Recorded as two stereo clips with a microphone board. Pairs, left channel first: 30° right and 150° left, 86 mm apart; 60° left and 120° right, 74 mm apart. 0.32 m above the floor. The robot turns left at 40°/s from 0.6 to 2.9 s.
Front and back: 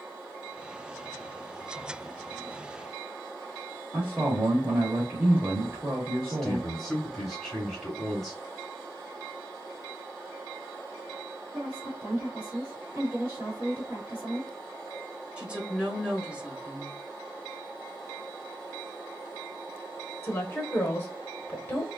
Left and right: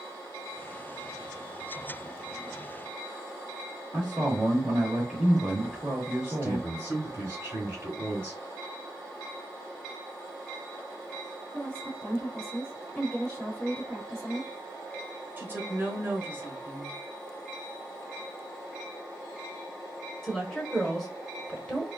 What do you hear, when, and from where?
3.9 s a man speaking: 175° left, 1.1 m
6.3 s a man speaking: 110° right, 1.5 m
11.5 s a woman speaking: 115° left, 1.4 m
15.4 s a woman speaking: 145° right, 1.0 m
20.2 s a woman speaking: 10° right, 1.0 m